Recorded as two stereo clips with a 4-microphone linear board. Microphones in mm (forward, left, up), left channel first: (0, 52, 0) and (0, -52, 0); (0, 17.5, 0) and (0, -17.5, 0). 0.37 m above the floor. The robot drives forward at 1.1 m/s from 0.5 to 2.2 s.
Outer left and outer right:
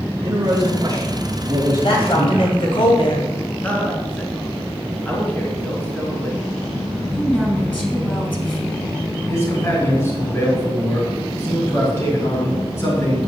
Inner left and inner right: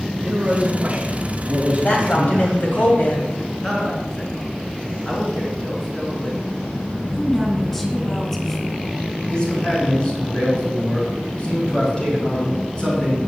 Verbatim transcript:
That's something in the cold there. No, no, I won't hear it. Don't still live. You know me too well to fear. His companions, baleful work, seem to have taken on something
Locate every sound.
0.2 s a man speaking: 35° right (ahead or behind), 4 m; by 2.8 s 25° right (ahead or behind), 5.5 m
1.8 s a man speaking: 55° left (ahead or behind), 1.7 m; by 3.4 s 60° left (ahead or behind), 1.6 m
3.6 s a man speaking: 15° left (ahead or behind), 4 m
7.1 s a woman speaking: 15° left (ahead or behind), 3 m
9.3 s a man speaking: 25° left (ahead or behind), 5 m